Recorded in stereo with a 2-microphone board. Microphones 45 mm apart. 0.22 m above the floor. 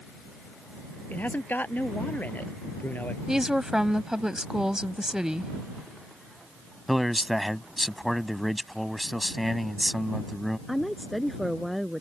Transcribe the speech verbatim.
It hasn't got no water in it, Bruno. These were from the public schools of the city. Pillars that had supported the ridgepole were still standing in some of the room. I might study for a while with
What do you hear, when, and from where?
1.1 s a man speaking: 40° left (ahead or behind)
3.3 s a woman speaking: 15° right (ahead or behind)
6.9 s a man speaking: centre (ahead or behind)
10.7 s a woman speaking: 5° left (ahead or behind)